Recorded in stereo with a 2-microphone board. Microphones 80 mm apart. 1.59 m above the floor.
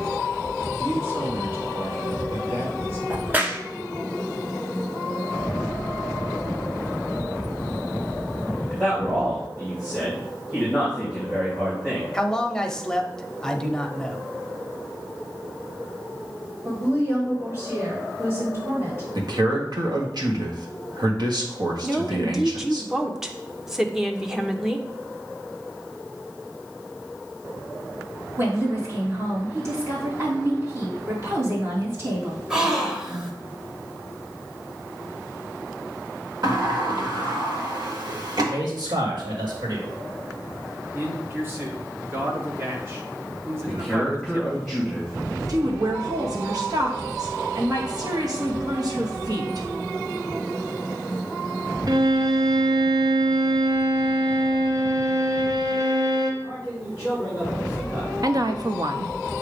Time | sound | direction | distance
0.8 | a man speaking | 30° right (ahead or behind) | 3 m
3.1 | a crack | 25° right (ahead or behind) | 0.8 m
8.7 | a man speaking | 15° right (ahead or behind) | 3 m
12.1 | a man speaking | 10° left (ahead or behind) | 0.6 m
16.6 | a woman speaking | 30° right (ahead or behind) | 3.5 m
19.1 | a man speaking | 60° right (ahead or behind) | 1.4 m
21.8 | a woman speaking | 5° right (ahead or behind) | 0.8 m
28.4 | a woman speaking | 35° right (ahead or behind) | 2.5 m
32.5 | a gasp | 10° right (ahead or behind) | 1.1 m
36.4 | a sliding door | 60° right (ahead or behind) | 1.6 m
38.5 | a man speaking | 65° right (ahead or behind) | 2 m
40.9 | a man speaking | 30° right (ahead or behind) | 1.4 m
43.7 | a man speaking | 5° right (ahead or behind) | 2.0 m
45.5 | a woman speaking | 55° right (ahead or behind) | 1.1 m
51.9 | a violin | 55° right (ahead or behind) | 0.7 m
56.4 | a man speaking | 25° right (ahead or behind) | 3 m
58.2 | a woman speaking | 55° right (ahead or behind) | 0.5 m